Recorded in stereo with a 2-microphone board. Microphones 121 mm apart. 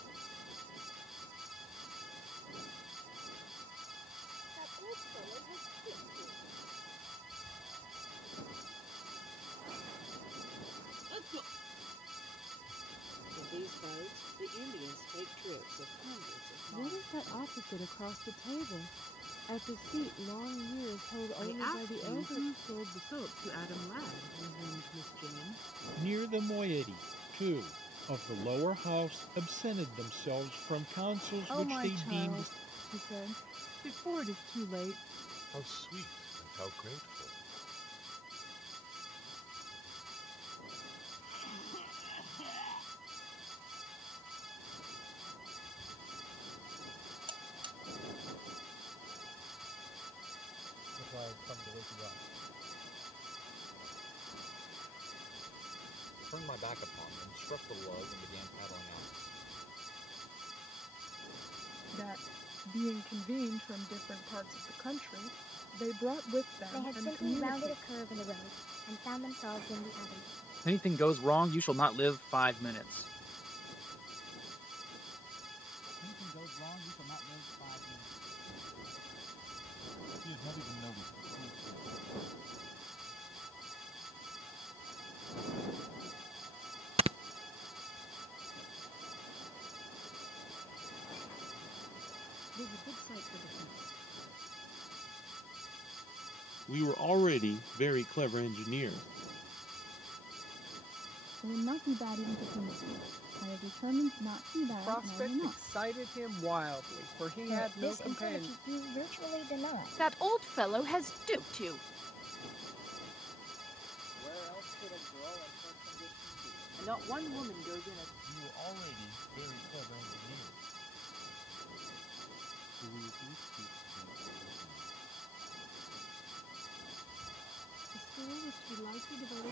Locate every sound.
4.6 s a woman speaking: 80° right
11.1 s a woman speaking: 50° right (ahead or behind)
13.3 s a woman speaking: 55° right (ahead or behind)
16.7 s a woman speaking: 35° left (ahead or behind)
21.4 s a woman speaking: 20° left (ahead or behind)
26.0 s a man speaking: 75° right (ahead or behind)
31.5 s a woman speaking: 10° right (ahead or behind)
35.5 s a man speaking: 5° left (ahead or behind)
41.2 s a cough: 70° left (ahead or behind)
47.3 s a buzzer: 40° right (ahead or behind)
51.0 s a man speaking: 45° right (ahead or behind)
56.3 s a man speaking: 75° left (ahead or behind)
61.9 s a woman speaking: 5° right (ahead or behind)
66.7 s a woman speaking: 20° left (ahead or behind)
70.7 s a man speaking: 15° left (ahead or behind)
76.0 s a man speaking: 65° left (ahead or behind)
80.2 s a man speaking: 40° left (ahead or behind)
87.0 s snoring: 50° right (ahead or behind)
92.5 s a man speaking: 40° left (ahead or behind)
96.7 s a man speaking: 75° left (ahead or behind)
101.4 s a woman speaking: 45° right (ahead or behind)
104.7 s a woman speaking: 10° right (ahead or behind)
107.5 s a woman speaking: 65° left (ahead or behind)
110.0 s a woman speaking: 5° left (ahead or behind)
114.2 s a man speaking: 45° left (ahead or behind)
116.8 s a woman speaking: 10° right (ahead or behind)
118.2 s a man speaking: 55° left (ahead or behind)
122.7 s a man speaking: 65° left (ahead or behind)
127.9 s a woman speaking: 55° left (ahead or behind)